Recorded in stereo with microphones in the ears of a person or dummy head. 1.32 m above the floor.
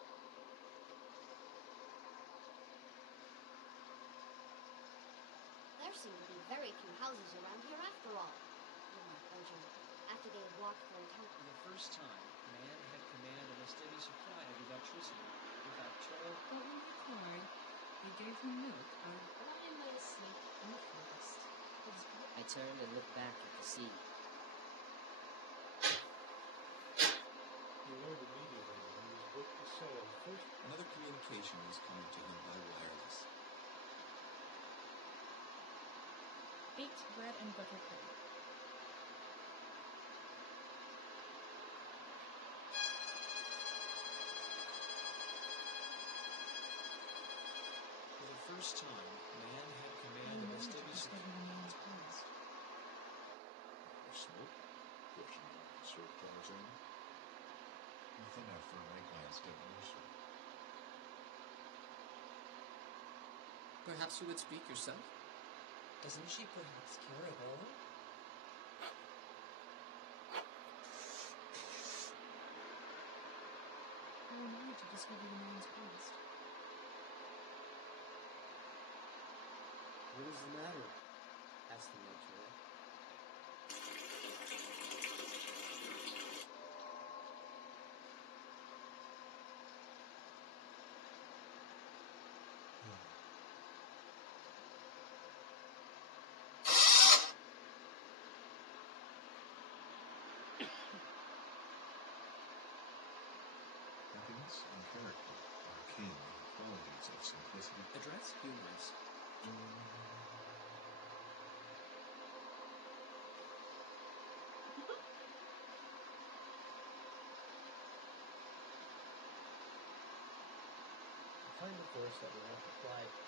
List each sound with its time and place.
5.8 s a woman speaking: 40° right (ahead or behind), 1.0 m
11.4 s a man speaking: 5° right (ahead or behind), 0.9 m
16.5 s a woman speaking: 60° left (ahead or behind), 0.8 m
19.4 s a woman speaking: 45° left (ahead or behind), 1.4 m
22.4 s a man speaking: 65° right (ahead or behind), 0.5 m
25.8 s a whoosh: 75° right (ahead or behind), 0.9 m
27.9 s a man speaking: 20° right (ahead or behind), 1.3 m
30.6 s a man speaking: 25° left (ahead or behind), 0.9 m
36.8 s a woman speaking: centre (ahead or behind), 0.8 m
42.7 s a violin: 75° left (ahead or behind), 1.5 m
48.2 s a man speaking: 40° left (ahead or behind), 0.5 m
50.2 s a woman speaking: 40° left (ahead or behind), 1.1 m
53.8 s a man speaking: 40° left (ahead or behind), 0.7 m
58.2 s a man speaking: 30° right (ahead or behind), 1.2 m
63.9 s a man speaking: 55° right (ahead or behind), 0.5 m
66.0 s a woman speaking: 60° left (ahead or behind), 1.3 m
68.8 s a zipper: 75° right (ahead or behind), 1.0 m
70.8 s writing: 60° right (ahead or behind), 0.9 m
74.3 s a woman speaking: 50° left (ahead or behind), 0.6 m
80.1 s a man speaking: 5° right (ahead or behind), 0.5 m
83.7 s a running tap: 45° left (ahead or behind), 0.9 m
86.5 s a chime: 35° left (ahead or behind), 0.7 m
92.8 s breathing: 40° left (ahead or behind), 1.2 m
96.7 s a drill: 50° left (ahead or behind), 1.4 m
100.6 s a cough: 5° left (ahead or behind), 0.7 m
104.1 s a man speaking: 55° left (ahead or behind), 1.3 m
107.9 s a woman speaking: 55° left (ahead or behind), 0.6 m
109.4 s a guitar: 65° left (ahead or behind), 1.2 m
114.7 s a giggle: 75° right (ahead or behind), 0.8 m
121.5 s a man speaking: 15° right (ahead or behind), 0.7 m